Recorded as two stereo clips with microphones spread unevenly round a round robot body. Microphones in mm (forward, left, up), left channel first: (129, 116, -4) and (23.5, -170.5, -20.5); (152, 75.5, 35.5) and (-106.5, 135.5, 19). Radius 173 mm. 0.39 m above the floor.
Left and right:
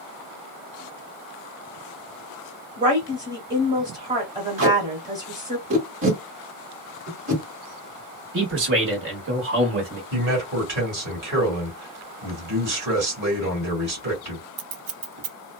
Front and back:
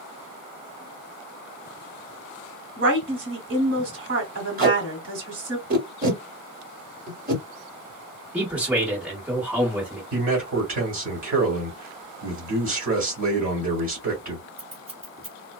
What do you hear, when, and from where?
2.8 s a woman speaking: straight behind, 1.2 m
4.6 s tape being pulled: 150° right, 1.1 m
8.3 s a man speaking: 110° right, 1.2 m
10.1 s a man speaking: 150° right, 1.5 m
14.6 s scissors: 120° right, 0.6 m